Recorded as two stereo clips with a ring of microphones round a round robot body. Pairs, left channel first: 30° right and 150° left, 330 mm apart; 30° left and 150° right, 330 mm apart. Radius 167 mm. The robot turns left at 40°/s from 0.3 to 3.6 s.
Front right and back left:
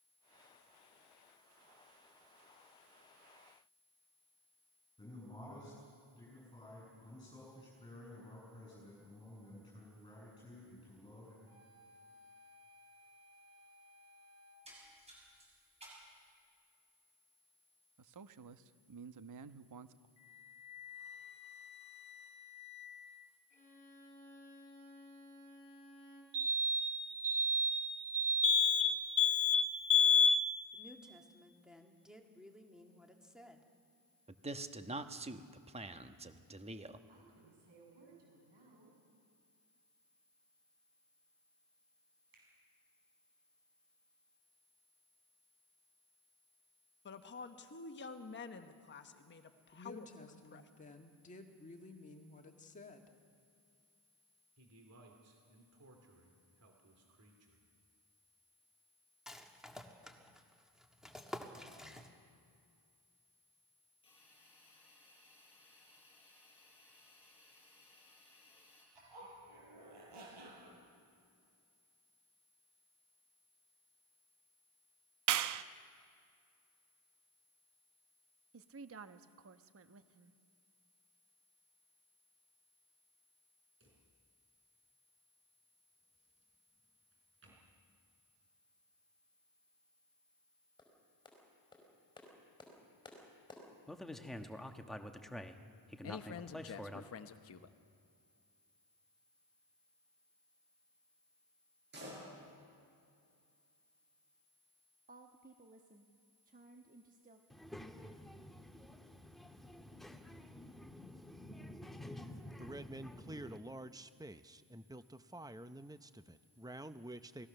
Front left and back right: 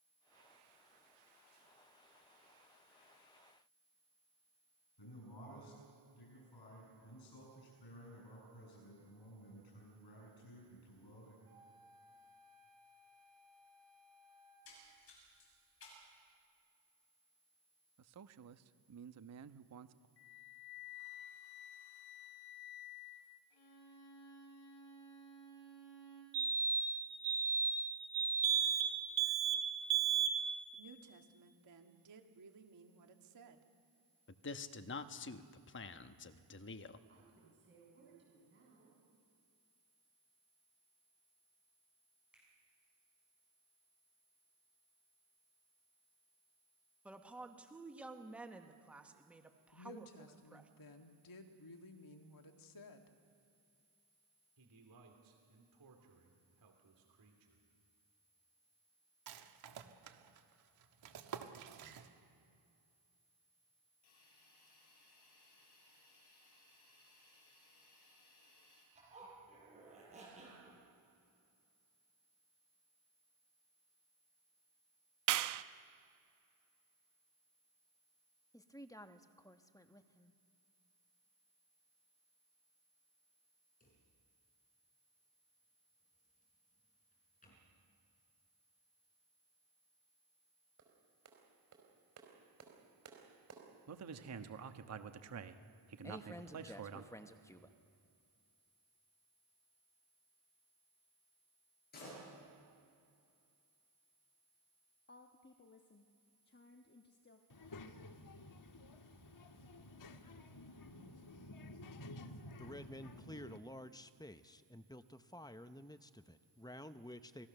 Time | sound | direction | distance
5.0 | a man speaking | 50° left | 8 m
11.4 | a flute | 165° right | 9.5 m
14.7 | a splash | 80° left | 6.5 m
18.0 | a man speaking | 175° left | 0.9 m
20.2 | a flute | 40° left | 0.7 m
23.5 | a violin | 35° left | 4.5 m
26.3 | a fire alarm | 175° left | 7.5 m
28.4 | an alarm | 100° right | 1.4 m
30.7 | a woman speaking | 120° right | 1.9 m
34.3 | a man speaking | 80° left | 1.0 m
37.1 | a woman speaking | 155° left | 7.5 m
42.3 | a finger snap | 125° left | 6.5 m
47.0 | a woman speaking | 65° right | 1.3 m
49.7 | a woman speaking | 35° left | 1.9 m
54.6 | a man speaking | 170° right | 3 m
59.3 | a rattle | 120° right | 1.5 m
64.0 | a hiss | 45° left | 6.5 m
69.0 | a zipper | 140° left | 6.5 m
75.3 | a clap | straight behind | 0.7 m
78.5 | a woman speaking | 110° left | 1.0 m
83.8 | a drawer | 95° left | 5.5 m
90.8 | a clap | 105° right | 4 m
93.9 | a man speaking | 120° right | 1.3 m
96.0 | a man speaking | 50° right | 0.9 m
101.9 | a door slam | 90° left | 9 m
105.1 | a woman speaking | 85° left | 1.0 m
107.5 | a child speaking | 60° left | 1.4 m
112.6 | a man speaking | 90° left | 0.6 m